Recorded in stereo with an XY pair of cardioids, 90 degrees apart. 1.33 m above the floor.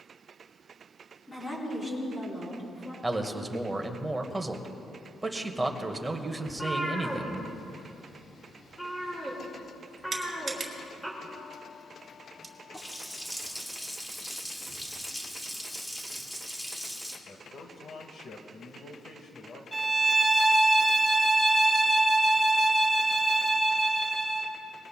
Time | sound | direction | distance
1.3 | a woman speaking | 15° left | 4 m
3.0 | a man speaking | 20° right | 1.5 m
6.5 | a cat meowing | 5° left | 4.5 m
10.1 | crushing | 35° right | 3 m
12.7 | a running tap | 15° left | 2 m
17.3 | a man speaking | 55° left | 1.7 m
19.7 | a violin | 5° right | 2 m